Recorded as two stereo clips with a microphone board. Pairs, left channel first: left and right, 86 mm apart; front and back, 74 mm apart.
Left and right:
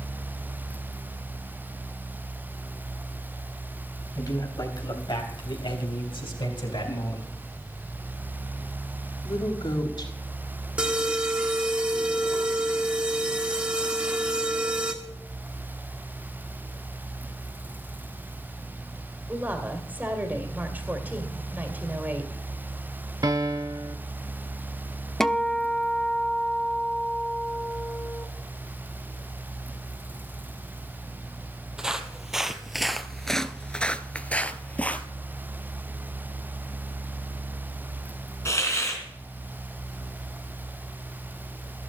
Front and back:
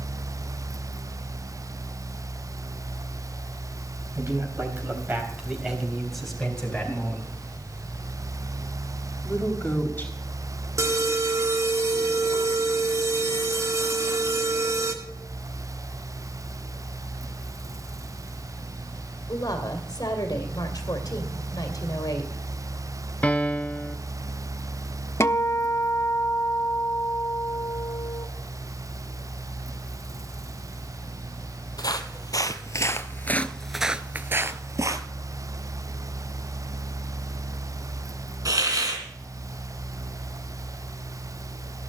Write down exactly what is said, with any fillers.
I do not like to look back to the agony and suspense of that moment. Little goat. Lava, Saturday, March fourteenth, nineteen oh eight.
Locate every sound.
4.2 s a man speaking: 135° left, 4 m; by 7.3 s 70° left, 4.5 m
9.2 s a woman speaking: 65° left, 4 m
10.8 s an alarm: 165° right, 1.8 m
19.3 s a woman speaking: 20° right, 2 m
23.2 s a piano: 70° right, 0.6 m
25.2 s a guitar: 10° left, 0.7 m
31.8 s footsteps: 10° right, 1.2 m; by 35.1 s 160° left, 1.0 m
38.5 s a hiss: 145° left, 3 m